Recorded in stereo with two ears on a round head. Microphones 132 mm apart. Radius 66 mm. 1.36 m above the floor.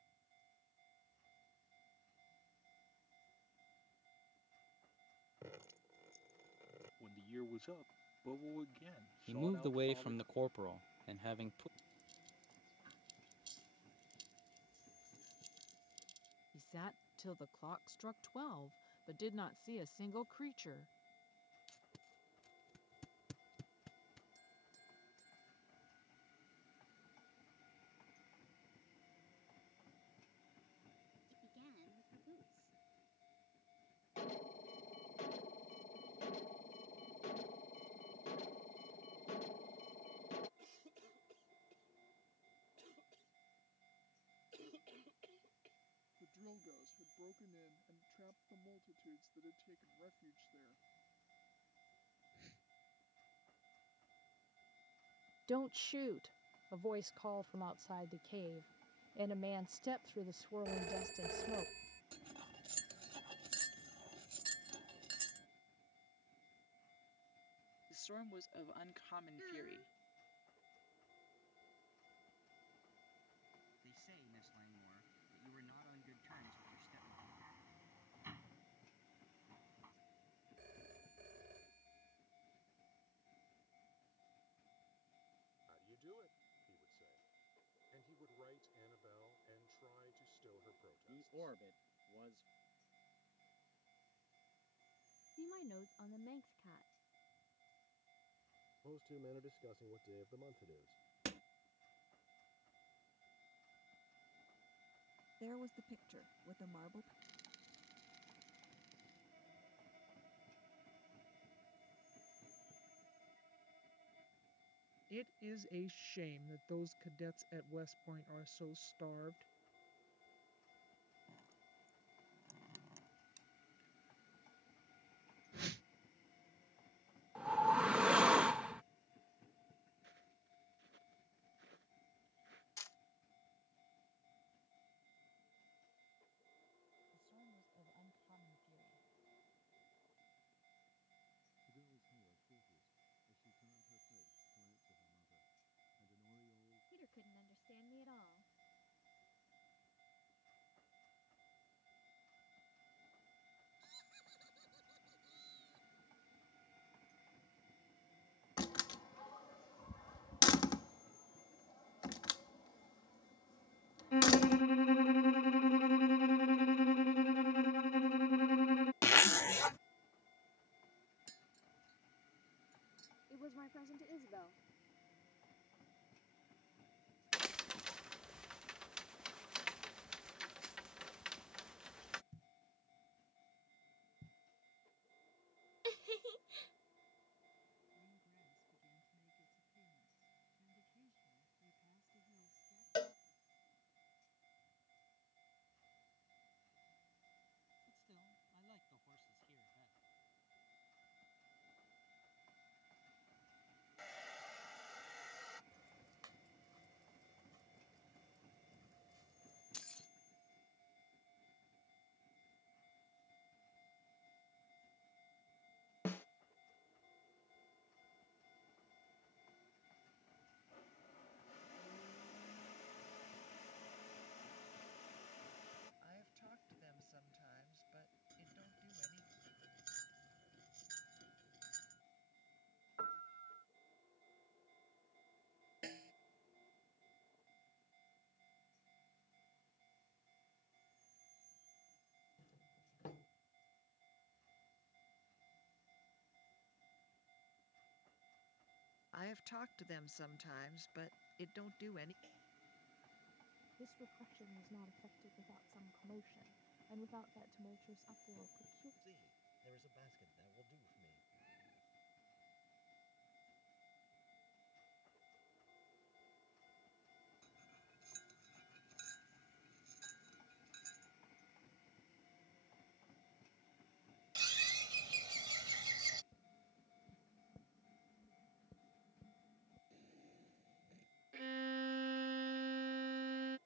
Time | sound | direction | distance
5.4 | dripping | 20° right (ahead or behind) | ?
7.0 | a man speaking | 5° left (ahead or behind) | ?
9.3 | a man speaking | 40° right (ahead or behind) | ?
11.8 | a rattle | 35° right (ahead or behind) | ?
16.5 | a woman speaking | 30° left (ahead or behind) | ?
21.7 | tape being pulled | 5° left (ahead or behind) | ?
24.4 | a buzzer | 50° right (ahead or behind) | ?
31.3 | a woman speaking | 75° right (ahead or behind) | ?
34.2 | an alarm | 50° left (ahead or behind) | ?
40.6 | a cough | 55° right (ahead or behind) | ?
46.2 | a woman speaking | 65° right (ahead or behind) | ?
52.3 | a whoosh | 80° right | ?
55.5 | a woman speaking | 30° right (ahead or behind) | ?
60.6 | a phone ringing | 50° right (ahead or behind) | ?
62.1 | cutlery clinking | 35° right (ahead or behind) | ?
67.9 | a woman speaking | 70° left (ahead or behind) | ?
69.4 | a child speaking | 70° right (ahead or behind) | ?
73.8 | a man speaking | 90° right | ?
76.3 | a sliding door | 15° right (ahead or behind) | ?
80.6 | a phone ringing | 65° right (ahead or behind) | ?
85.7 | a man speaking | 35° right (ahead or behind) | ?
91.1 | a man speaking | 70° right (ahead or behind) | ?
95.4 | a woman speaking | 75° left (ahead or behind) | ?
98.8 | a man speaking | 40° right (ahead or behind) | ?
101.2 | a door slam | 45° right (ahead or behind) | ?
105.4 | a woman speaking | 35° right (ahead or behind) | ?
107.2 | frying | 85° right | ?
109.3 | a violin | 60° right (ahead or behind) | ?
115.1 | a woman speaking | 60° right (ahead or behind) | ?
121.3 | dripping | 20° right (ahead or behind) | ?
123.4 | chewing | 60° right (ahead or behind) | ?
125.5 | a whoosh | 75° right (ahead or behind) | ?
127.3 | a whoosh | 10° right (ahead or behind) | ?
130.0 | footsteps | 80° right | ?
132.8 | a camera shutter | 20° left (ahead or behind) | ?
137.1 | a woman speaking | 40° right (ahead or behind) | ?
141.7 | a man speaking | 30° right (ahead or behind) | ?
146.9 | a woman speaking | 80° left | ?
153.8 | laughter | 80° right | ?
158.6 | a door slam | 30° left (ahead or behind) | ?
164.1 | a violin | 55° left (ahead or behind) | ?
169.0 | a zipper | 20° left (ahead or behind) | ?
171.3 | tapping | 65° right (ahead or behind) | ?
173.3 | a woman speaking | 25° left (ahead or behind) | ?
177.3 | a crack | 5° right (ahead or behind) | ?
182.3 | a thud | 55° right (ahead or behind) | ?
185.8 | a giggle | 30° right (ahead or behind) | ?
187.9 | a woman speaking | 55° right (ahead or behind) | ?
192.9 | a cowbell | 30° left (ahead or behind) | ?
197.9 | a man speaking | 45° right (ahead or behind) | ?
204.0 | a hair dryer | centre (ahead or behind) | ?
205.7 | ticking | 25° right (ahead or behind) | ?
209.7 | keys jangling | 5° left (ahead or behind) | ?
216.1 | a snare drum | 15° left (ahead or behind) | ?
220.7 | a blender | 45° left (ahead or behind) | ?
226.0 | a woman speaking | 65° right (ahead or behind) | ?
228.3 | cutlery clinking | 60° right (ahead or behind) | ?
233.0 | a piano | 70° right (ahead or behind) | ?
235.8 | a snare drum | 65° right (ahead or behind) | ?
242.4 | a doorbell | 55° left (ahead or behind) | ?
249.1 | a woman speaking | 75° left (ahead or behind) | ?
252.2 | a snare drum | 50° right (ahead or behind) | ?
253.8 | a woman speaking | 20° right (ahead or behind) | ?
259.0 | a man speaking | 55° right (ahead or behind) | ?
261.3 | a bird | 65° right (ahead or behind) | ?
267.4 | cutlery clinking | 75° right (ahead or behind) | ?
274.4 | a bird | 30° right (ahead or behind) | ?
276.3 | tapping | 20° left (ahead or behind) | ?
279.9 | a drawer | 50° right (ahead or behind) | ?
281.3 | a violin | 55° right (ahead or behind) | ?